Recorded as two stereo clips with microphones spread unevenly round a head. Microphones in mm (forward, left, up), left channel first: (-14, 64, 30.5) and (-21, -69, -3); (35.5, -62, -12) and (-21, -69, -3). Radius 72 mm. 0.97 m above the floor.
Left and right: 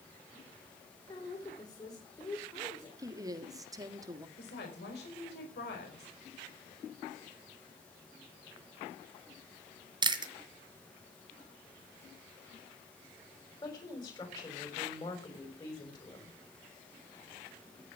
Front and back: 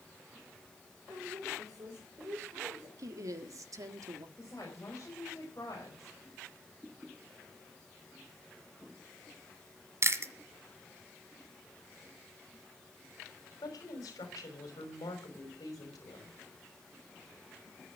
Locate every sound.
1.1 s a woman speaking: 150° left, 3.5 m
3.0 s a woman speaking: 155° right, 1.7 m
4.4 s a woman speaking: 70° left, 5 m
10.0 s chewing: 155° right, 1.7 m
13.6 s a woman speaking: 25° left, 5.5 m